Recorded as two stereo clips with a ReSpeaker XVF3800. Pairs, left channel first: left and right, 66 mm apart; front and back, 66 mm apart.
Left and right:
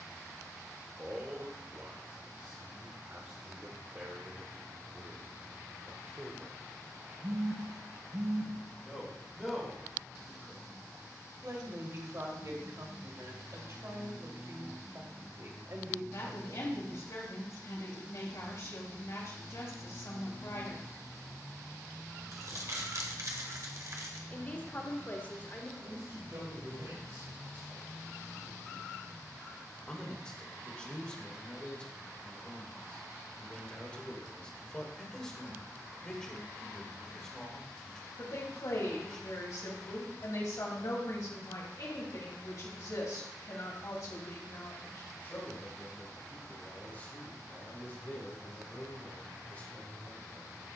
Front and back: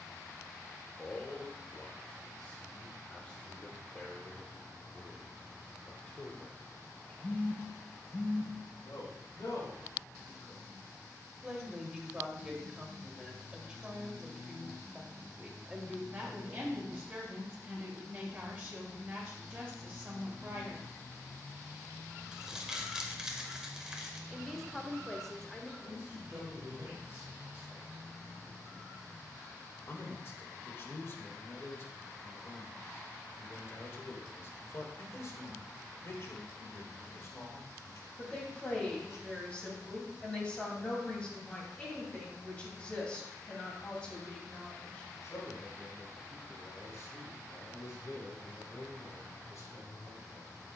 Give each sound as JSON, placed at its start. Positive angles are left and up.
{"t": 1.0, "sound": "a man speaking", "azimuth_deg": -55, "distance_m": 1.0}
{"t": 7.2, "sound": "a phone buzzing", "azimuth_deg": -65, "distance_m": 1.4}
{"t": 8.8, "sound": "a man speaking", "azimuth_deg": -5, "distance_m": 4.0}
{"t": 11.4, "sound": "a woman speaking", "azimuth_deg": -105, "distance_m": 1.9}
{"t": 16.1, "sound": "a woman speaking", "azimuth_deg": 105, "distance_m": 3.0}
{"t": 22.3, "sound": "crumpling", "azimuth_deg": -100, "distance_m": 1.3}
{"t": 24.3, "sound": "a woman speaking", "azimuth_deg": 80, "distance_m": 1.1}
{"t": 25.8, "sound": "a man speaking", "azimuth_deg": -120, "distance_m": 3.5}
{"t": 29.9, "sound": "a man speaking", "azimuth_deg": 20, "distance_m": 1.3}
{"t": 35.0, "sound": "a man speaking", "azimuth_deg": 10, "distance_m": 2.0}
{"t": 38.2, "sound": "a woman speaking", "azimuth_deg": 75, "distance_m": 2.0}
{"t": 45.1, "sound": "a man speaking", "azimuth_deg": 30, "distance_m": 3.5}